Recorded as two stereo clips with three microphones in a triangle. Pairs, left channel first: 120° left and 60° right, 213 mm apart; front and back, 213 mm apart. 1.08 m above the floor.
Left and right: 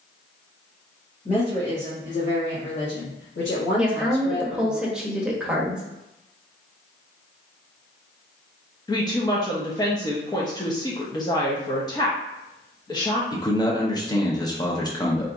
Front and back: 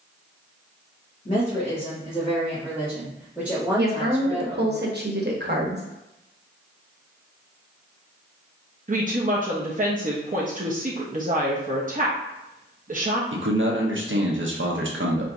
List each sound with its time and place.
1.2 s a woman speaking: 50° left, 1.7 m; by 4.8 s 120° left, 1.8 m
3.8 s a woman speaking: 145° right, 0.9 m
8.9 s a woman speaking: straight behind, 0.6 m
13.3 s a man speaking: 170° right, 0.7 m